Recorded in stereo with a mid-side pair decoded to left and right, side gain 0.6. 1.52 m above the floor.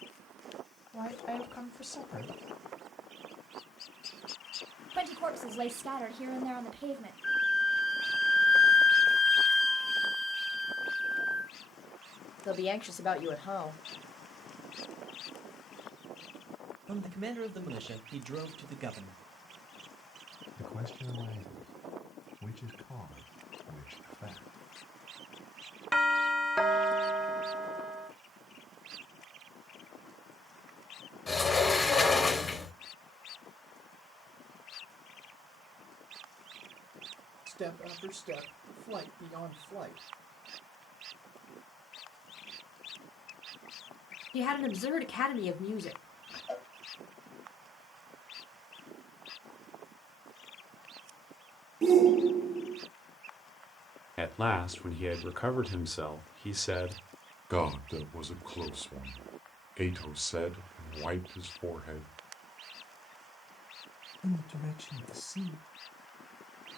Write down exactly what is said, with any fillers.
Why, I have come for supper. Twenty corpses lay scattered here and there on the pavement. They'll be anxious about you at home. From the commander of the militia, he drove to the governor. The question arises, which is cause, which effect? Step after step, flight beyond flight. He had an absurd academy of music. At last, when he had recovered himself, he said, God, that was a close one. Ato said, and wiped his forehead. In the direction of the sea.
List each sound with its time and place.
0.9 s a woman speaking: 10° left, 1.0 m
5.0 s a woman speaking: 35° right, 0.7 m
7.2 s a flute: 20° left, 0.9 m
12.4 s a woman speaking: 45° left, 0.6 m
16.9 s a man speaking: 45° right, 0.7 m
20.6 s a man speaking: 10° left, 1.0 m
25.9 s a doorbell: 5° right, 0.5 m
31.3 s a sliding door: 20° left, 0.8 m
37.5 s a woman speaking: 55° right, 0.7 m
44.3 s a woman speaking: 65° left, 0.5 m
46.5 s a cowbell: 15° left, 0.6 m
51.8 s a shout: 25° right, 0.6 m
54.2 s a man speaking: straight ahead, 0.7 m
57.5 s a man speaking: 5° right, 0.7 m
64.2 s a man speaking: 10° left, 1.1 m